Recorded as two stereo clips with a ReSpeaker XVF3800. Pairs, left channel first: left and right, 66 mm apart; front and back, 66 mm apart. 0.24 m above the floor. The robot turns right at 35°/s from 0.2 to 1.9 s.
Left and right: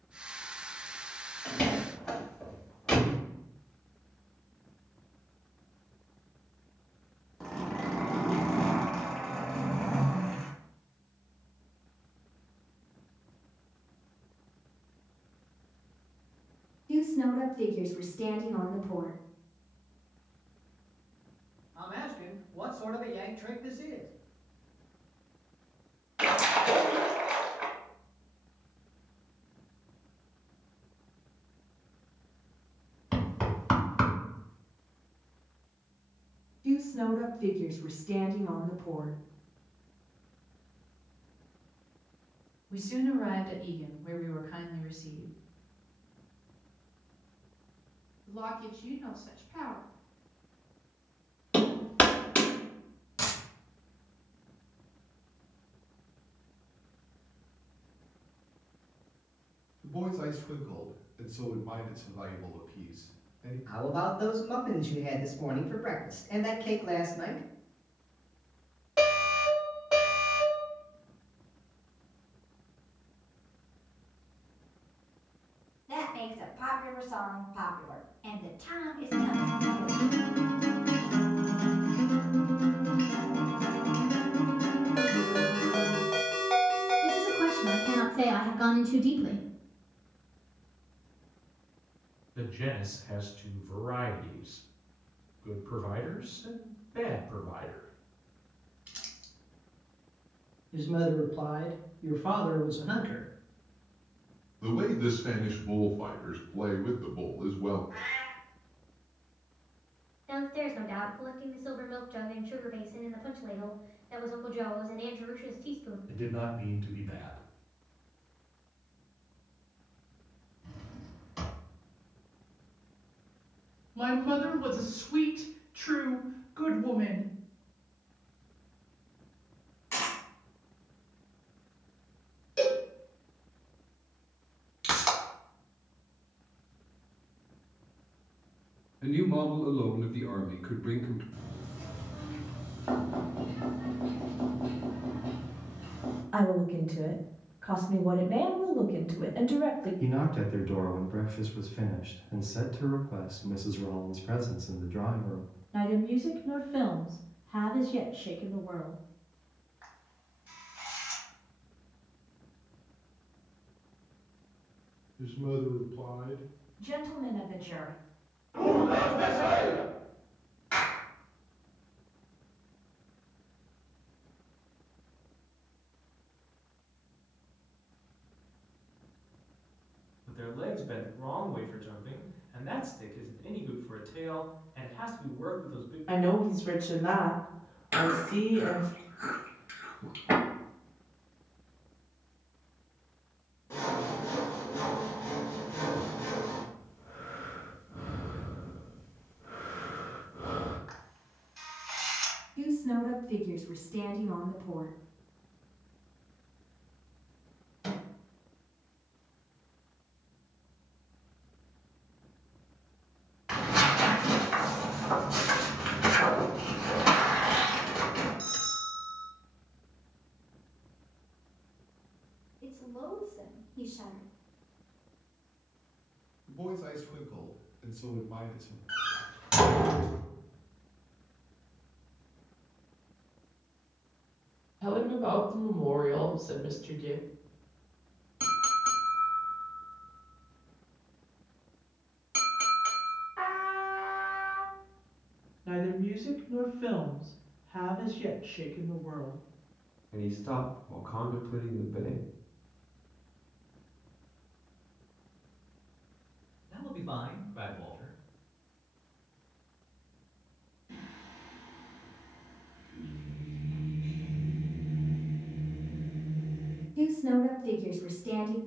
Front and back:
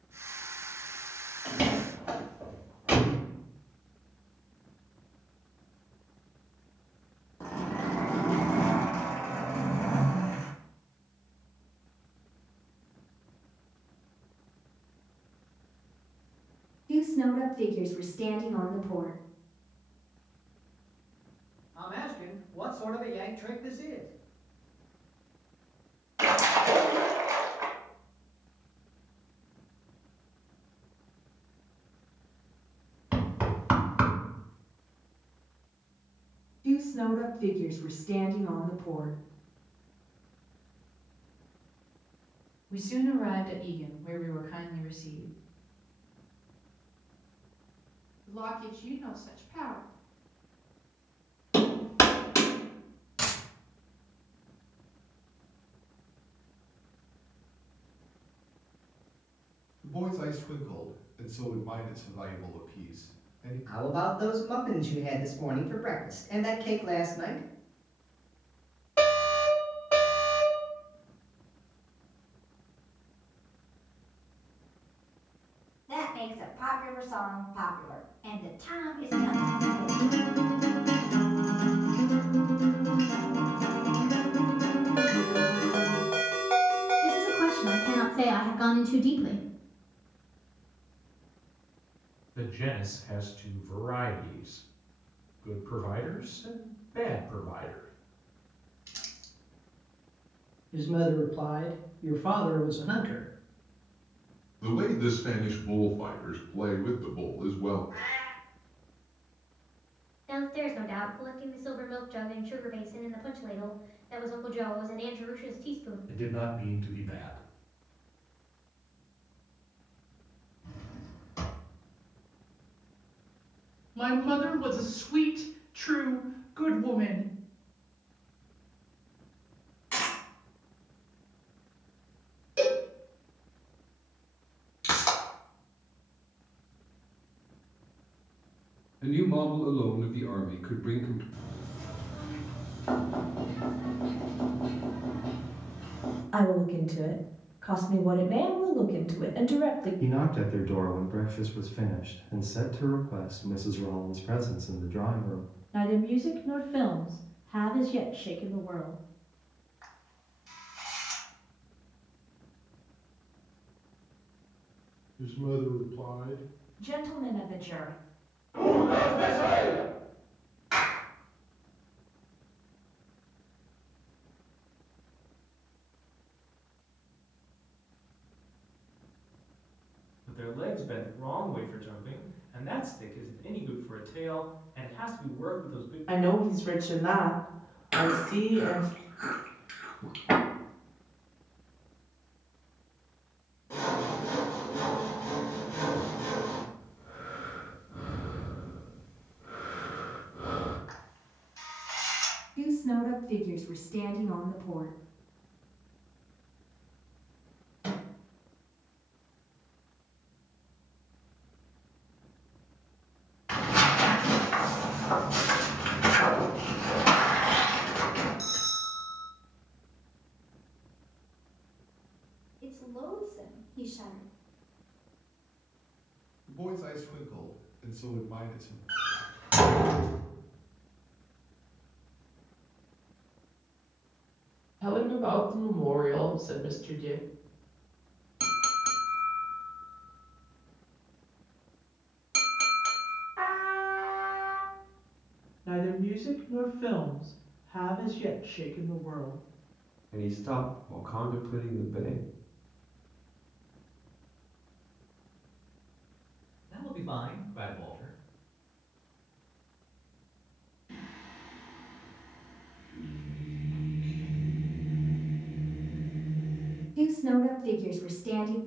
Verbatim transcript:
Two snowed-up figures were standing on the port. I'm asking what sort of a yank trick this is. Two snowed-up figures were standing on the port. We soon arrived at Egan, where we were kindly received. The law gives you no such power. The boy's eyes twinkled, and so would mine at so valuable a piece. And he... How about those muffins you had this morning for breakfast, and that cake last night? That makes a popular song popular, and the time is coming. This is a question I cannot say I have gone into deeply. The genus has two varieties, good providers and bad provider. His mother replied, "Your father was a hunter." The way the Spanish bullfighters play with the bull is well... Downstairs, no doubt, collecting the silver milk jug and sugar basin and the punch ladle that was Uncle Joe's and Aunt Jerusha's teaspoon. It did not mean to be bad. My mother was a sweet, true, good woman. A new model alone of the army could bring complete... I will look into it. Cost me what it may, I will look into it, and directly... He knocked at their door when breakfast was finished, and sent to request Missus Rollins' presence in the drawing room. Neither music nor films have as yet shaken the world. His mother replied, "Gentlemen of the jury, who does this say?" With their legs bent the wrong way for jumping, and that stick isn't any good for a tail, and it has to be worked with those big... I know he's rich in that. I see and... Two snowed-up figures were standing on the port. It's loathsome, he shuddered. The boy's eyes twinkled, and so would mine at some... Tell him about the memorial, said Mister Dick. Neither music nor films have as yet shaken the world. And he stopped while contemplating the bay. That'll be fine, cried Walter. Two snowed-up figures were standing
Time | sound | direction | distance
1.4 | a door slam | 140° left | 0.8 m
7.4 | a zipper | 10° left | 0.9 m
16.9 | a woman speaking | 130° left | 0.9 m
21.8 | a man speaking | 45° right | 1.3 m
26.2 | a splash | 160° right | 0.6 m
33.1 | knocking | 160° left | 1.2 m
36.6 | a woman speaking | 20° right | 1.5 m
42.7 | a woman speaking | 50° left | 1.3 m
48.3 | a woman speaking | 55° left | 1.2 m
51.5 | hammering | 25° left | 0.9 m
53.2 | a dropped coin | 80° left | 0.7 m
59.8 | a man speaking | 50° right | 1.0 m
63.7 | a man speaking | 70° left | 1.1 m
69.0 | an alarm | 25° right | 1.9 m
75.9 | a woman speaking | 35° left | 1.8 m
79.1 | a guitar | 25° left | 0.6 m
85.0 | a ringtone | 165° left | 0.5 m
87.0 | a woman speaking | 25° right | 1.1 m
92.3 | a man speaking | 15° right | 1.7 m
98.9 | crumpling | 150° right | 0.6 m
100.7 | a man speaking | 145° right | 1.1 m
104.6 | a man speaking | 55° right | 1.0 m
107.9 | a cat meowing | 5° right | 0.9 m
110.3 | a woman speaking | 80° right | 1.2 m
116.1 | a man speaking | 25° right | 1.3 m
120.6 | a drawer | straight ahead | 0.7 m
124.0 | a woman speaking | 75° right | 1.3 m
129.9 | a dropped coin | 50° left | 0.8 m
132.6 | a cowbell | 145° left | 0.8 m
134.8 | a pop | 10° right | 0.9 m
139.0 | a man speaking | 40° left | 1.2 m
141.3 | knocking | 60° right | 1.0 m
146.3 | a woman speaking | 105° right | 1.0 m
150.0 | a man speaking | 5° right | 1.3 m
155.7 | a woman speaking | 5° right | 1.5 m
159.8 | a camera shutter | 100° right | 1.1 m
165.2 | a man speaking | 30° right | 1.3 m
166.8 | a woman speaking | 40° right | 1.6 m
168.5 | a shout | 20° right | 1.9 m
170.7 | a clap | 110° left | 1.0 m
180.3 | a man speaking | 30° left | 1.5 m
186.1 | a woman speaking | 60° left | 1.4 m
187.9 | chewing | 110° right | 1.6 m
193.7 | sawing | 45° left | 0.9 m
196.8 | breathing | 55° left | 0.6 m
200.9 | a camera shutter | straight ahead | 1.0 m
202.6 | a woman speaking | 40° right | 1.5 m
207.8 | a microwave | straight behind | 0.8 m
213.5 | tearing paper | 30° right | 1.1 m
218.4 | a bell | 20° left | 0.5 m
222.6 | a woman speaking | 65° left | 1.1 m
226.5 | a man speaking | 30° left | 0.9 m
228.9 | a door slam | 155° right | 0.8 m
234.8 | a woman speaking | straight behind | 1.0 m
238.4 | a clink | 120° right | 1.0 m
243.4 | a trumpet | 145° left | 0.7 m
245.7 | a woman speaking | 25° right | 1.2 m
250.1 | a man speaking | 105° left | 1.1 m
256.7 | a man speaking | 10° right | 1.9 m
260.9 | singing | 75° right | 1.1 m
267.0 | a woman speaking | 115° right | 1.1 m